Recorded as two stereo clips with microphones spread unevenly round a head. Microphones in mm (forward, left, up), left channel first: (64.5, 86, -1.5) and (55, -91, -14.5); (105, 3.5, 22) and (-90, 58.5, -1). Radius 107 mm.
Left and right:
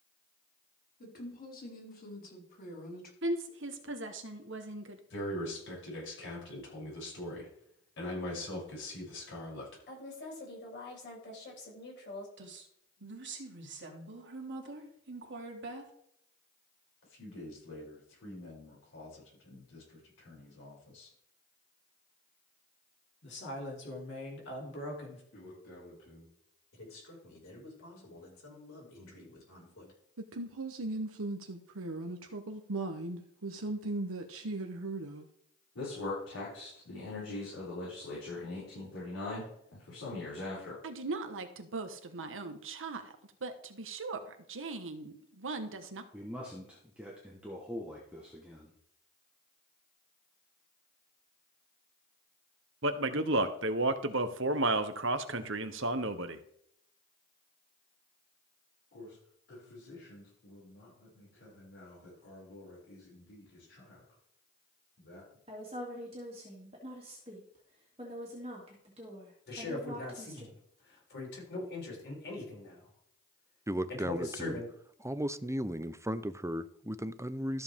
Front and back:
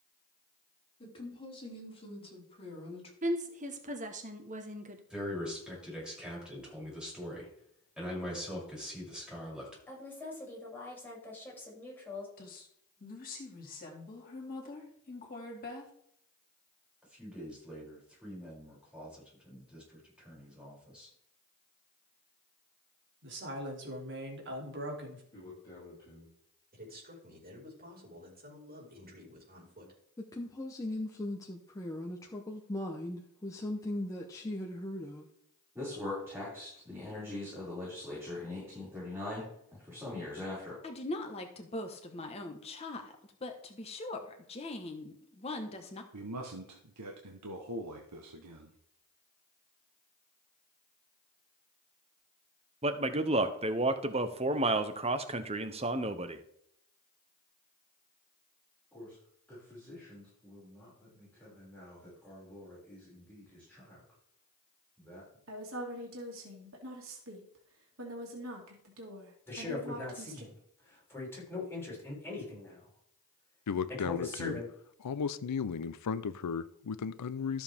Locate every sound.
1.0 s a woman speaking: 50° left, 5.5 m
3.2 s a woman speaking: 135° right, 1.2 m
5.1 s a man speaking: 80° left, 7.5 m
9.9 s a woman speaking: 65° left, 7 m
12.4 s a woman speaking: 70° right, 2.5 m
17.0 s a man speaking: 80° left, 6.5 m
23.2 s a woman speaking: 130° left, 3 m
25.3 s a man speaking: 55° left, 6.5 m
26.7 s a man speaking: 115° left, 5 m
30.2 s a woman speaking: 90° right, 0.8 m
35.8 s a man speaking: 85° left, 5.5 m
40.8 s a woman speaking: 80° right, 1.2 m
46.1 s a man speaking: straight behind, 1.1 m
52.8 s a man speaking: 130° right, 0.7 m
58.9 s a man speaking: 70° left, 6 m
65.5 s a woman speaking: 160° right, 2.5 m
69.5 s a man speaking: 65° left, 6.5 m
73.7 s a man speaking: 15° right, 0.6 m